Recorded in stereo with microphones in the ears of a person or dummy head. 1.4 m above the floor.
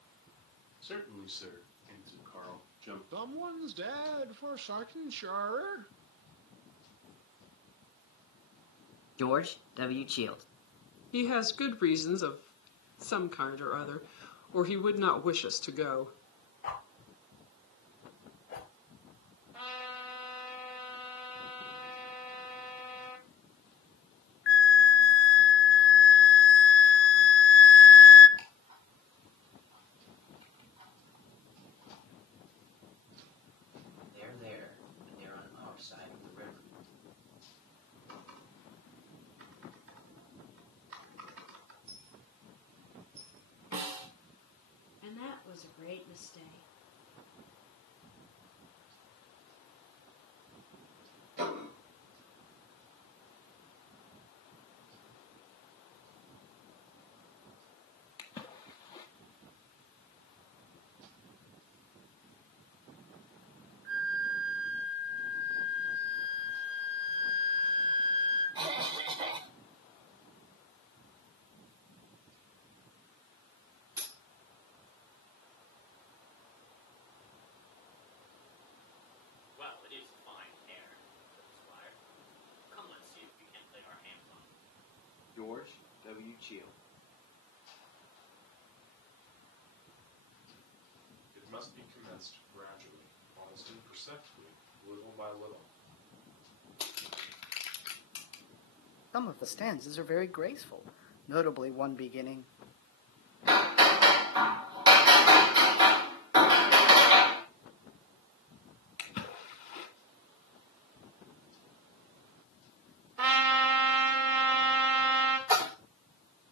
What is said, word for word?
Certainly, sir, answered Carl. Jump. Someone's dead for certain sure. George W. Shields. He has good reasons of some kind or other, or he would not wish us to go. Was a great mistake. George W. Shields. It must be commenced gradually, almost imperceptibly, little by little. Some of the stanzas are very graceful, notably one beginning,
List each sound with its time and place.
0.8 s a man speaking: centre (ahead or behind), 4.5 m; by 3.0 s 35° right (ahead or behind), 2.5 m
3.1 s a man speaking: 60° right (ahead or behind), 0.7 m
9.2 s a man speaking: 80° left, 1.2 m
11.1 s a woman speaking: 85° left, 1.1 m
16.6 s a whoosh: 35° left (ahead or behind), 3.5 m
19.5 s a trumpet: 10° right (ahead or behind), 2 m
24.5 s a flute: 60° left (ahead or behind), 0.7 m
28.4 s ticking: 30° right (ahead or behind), 3 m
34.1 s a man speaking: 55° right (ahead or behind), 7 m
38.1 s typing on a keyboard: 65° right (ahead or behind), 2.5 m
41.9 s a dropped coin: 35° right (ahead or behind), 2.0 m
43.7 s a snare drum: 25° right (ahead or behind), 1.3 m
45.0 s a woman speaking: 70° left (ahead or behind), 3 m
51.4 s dishes clattering: 55° right (ahead or behind), 4.5 m
58.2 s a splash: 20° left (ahead or behind), 1.3 m
63.9 s a flute: 55° right (ahead or behind), 4 m
68.5 s a cough: 20° right (ahead or behind), 0.6 m
74.0 s a dropped coin: 15° right (ahead or behind), 6 m
79.6 s a man speaking: 5° left (ahead or behind), 7 m
85.4 s a man speaking: 20° left (ahead or behind), 2.5 m
91.3 s a man speaking: 60° right (ahead or behind), 6 m
96.8 s crushing: 25° left (ahead or behind), 2.5 m
99.1 s a man speaking: 55° left (ahead or behind), 0.6 m
103.5 s hammering: 25° right (ahead or behind), 1.9 m
109.0 s a splash: 35° left (ahead or behind), 2.5 m
113.2 s a trumpet: 50° right (ahead or behind), 1.2 m
115.5 s a splash: 20° right (ahead or behind), 2.5 m